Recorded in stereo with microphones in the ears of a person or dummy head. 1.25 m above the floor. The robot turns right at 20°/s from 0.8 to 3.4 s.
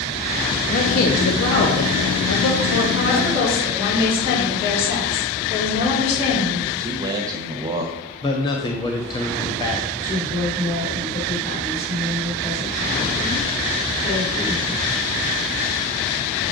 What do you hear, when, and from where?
0.7 s a man speaking: 45° left, 1.0 m; by 2.9 s 85° left, 1.0 m
3.0 s a woman speaking: 60° left (ahead or behind), 4 m; by 6.6 s 65° left (ahead or behind), 4 m
6.7 s a man speaking: 20° right (ahead or behind), 1.0 m
8.2 s a man speaking: 25° left (ahead or behind), 0.9 m
10.0 s a woman speaking: 50° left (ahead or behind), 3.5 m